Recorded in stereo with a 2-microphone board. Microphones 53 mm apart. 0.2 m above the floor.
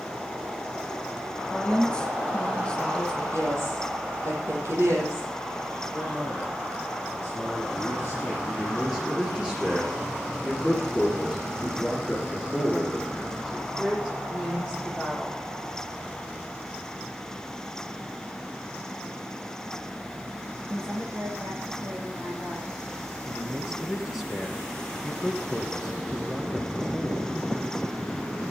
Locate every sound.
1.5 s a woman speaking: 15° left (ahead or behind), 4.5 m
3.3 s a woman speaking: 60° right (ahead or behind), 5.5 m
5.9 s a man speaking: 65° right (ahead or behind), 9 m
8.5 s a man speaking: 10° right (ahead or behind), 9 m
13.7 s a woman speaking: 10° right (ahead or behind), 8 m
20.6 s a woman speaking: 70° right (ahead or behind), 4 m
23.2 s a man speaking: 5° right (ahead or behind), 1.6 m